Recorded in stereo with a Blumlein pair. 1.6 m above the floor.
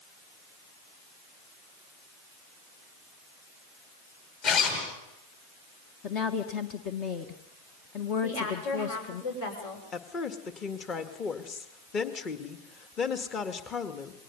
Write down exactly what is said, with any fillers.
But now the attempt had been made, and words had been forced from the vessel. At first, the king tried force, then treaty, then a Scottish parliament,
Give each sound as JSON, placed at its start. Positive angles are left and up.
{"t": 4.4, "sound": "a zipper", "azimuth_deg": 40, "distance_m": 8.5}
{"t": 6.0, "sound": "a woman speaking", "azimuth_deg": 40, "distance_m": 1.7}
{"t": 8.2, "sound": "a woman speaking", "azimuth_deg": 60, "distance_m": 7.0}
{"t": 9.9, "sound": "a woman speaking", "azimuth_deg": 25, "distance_m": 2.0}